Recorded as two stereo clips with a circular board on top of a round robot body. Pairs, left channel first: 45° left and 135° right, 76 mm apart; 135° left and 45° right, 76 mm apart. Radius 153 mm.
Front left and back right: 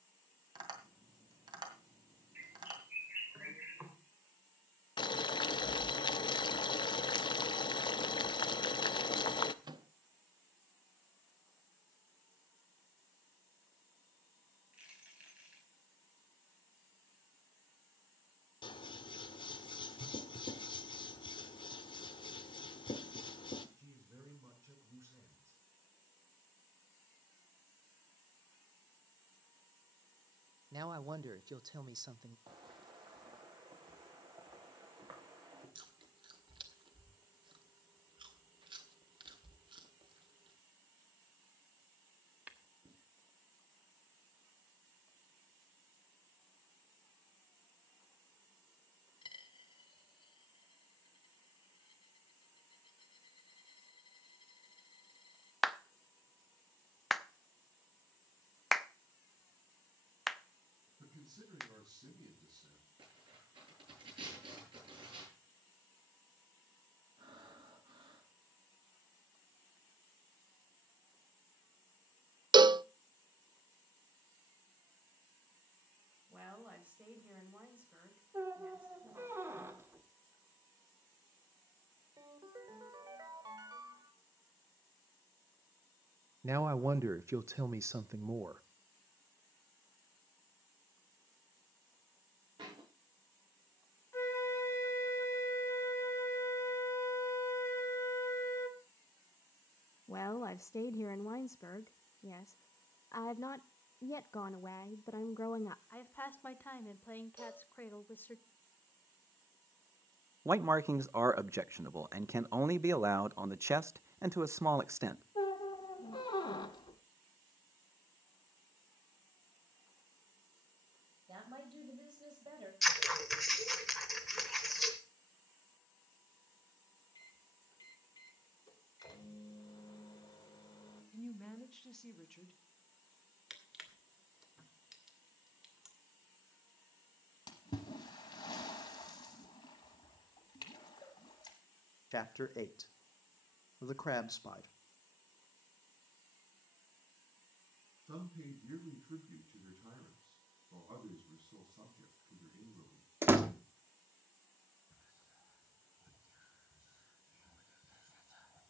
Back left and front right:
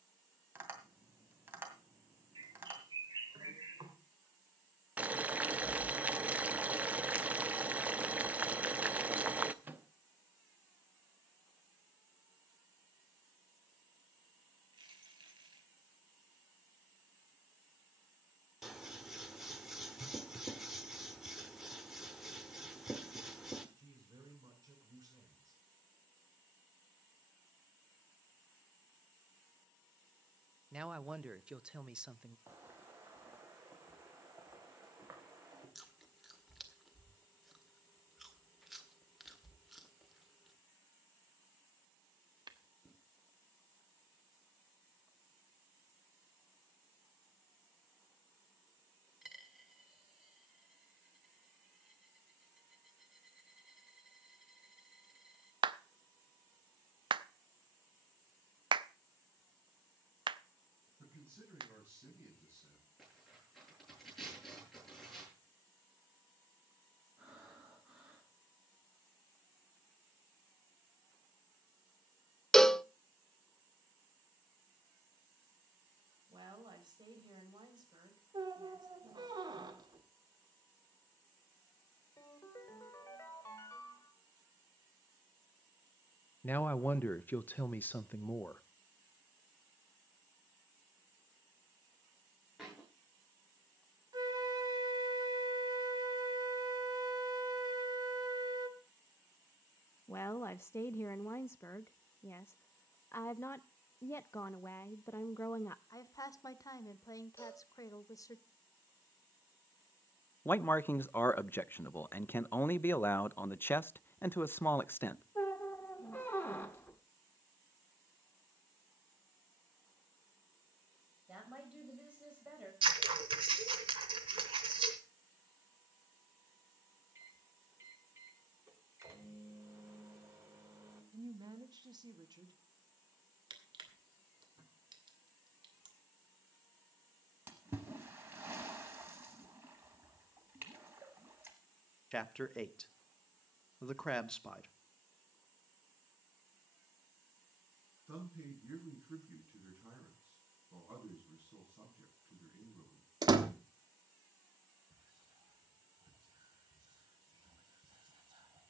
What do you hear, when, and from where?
0.6 s tapping: 110° right, 2.5 m
2.4 s a bird: 70° right, 3 m
5.0 s boiling: 25° left, 0.7 m
9.6 s a microwave: 110° right, 1.0 m
14.7 s keys jangling: 60° right, 4.5 m
18.6 s scissors: 40° left, 1.3 m
23.8 s a man speaking: 85° right, 7.5 m
30.7 s a man speaking: 120° right, 0.7 m
32.5 s footsteps: 110° right, 1.7 m; by 35.6 s 105° right, 4.5 m
35.8 s chewing: 135° right, 1.9 m
42.5 s tapping: 65° right, 1.6 m
49.2 s a dropped coin: 40° left, 1.8 m
55.6 s a clap: 45° right, 0.7 m
61.0 s a man speaking: 115° right, 7 m
63.0 s tearing paper: 135° right, 10 m
67.2 s breathing: 120° right, 8.5 m
72.5 s a cowbell: 140° right, 0.5 m
76.3 s a woman speaking: 65° right, 5.5 m
78.3 s a squeak: 75° right, 1.7 m
82.2 s a ringtone: 170° right, 3 m
86.4 s a man speaking: 170° right, 0.6 m
92.6 s a thud: 130° right, 8.5 m
94.1 s a flute: 15° right, 2.5 m
100.1 s a woman speaking: 80° left, 0.6 m
105.9 s a woman speaking: 105° left, 1.0 m
107.4 s a cowbell: 155° right, 8 m
110.5 s a man speaking: 175° right, 0.6 m
115.3 s a squeak: 65° left, 0.6 m
121.3 s a woman speaking: 120° right, 6 m
122.8 s scissors: 45° right, 0.7 m
127.2 s a microwave: 10° left, 3.5 m
131.1 s a woman speaking: 40° right, 2 m
133.5 s crushing: 50° right, 2.5 m
137.5 s a splash: 15° left, 0.8 m
142.1 s a man speaking: 60° left, 1.0 m
148.1 s a man speaking: 115° right, 8.5 m
153.2 s a door slam: 75° right, 1.6 m
154.9 s whispering: 50° right, 6 m